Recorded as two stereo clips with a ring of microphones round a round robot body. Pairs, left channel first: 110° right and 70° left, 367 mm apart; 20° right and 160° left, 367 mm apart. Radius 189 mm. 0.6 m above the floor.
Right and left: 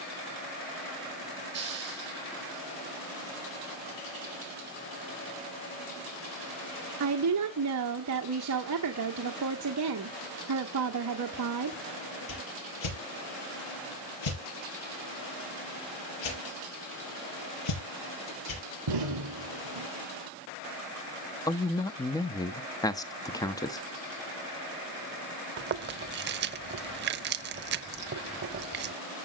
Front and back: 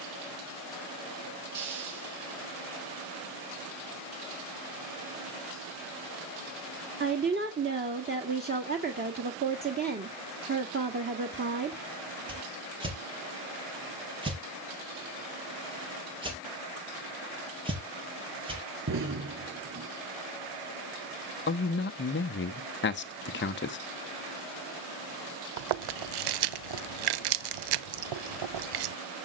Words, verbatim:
I do not know that we shall ever go to the forts again, her father had replied. Are you not married? Asked the Countess.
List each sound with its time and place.
1.5 s a hiss: 130° left, 8 m
7.0 s a woman speaking: 100° left, 1.6 m
12.3 s a whoosh: 125° right, 4 m
18.9 s an explosion: 100° left, 5.5 m
21.5 s a man speaking: 40° right, 0.8 m
25.6 s chewing: 130° left, 0.6 m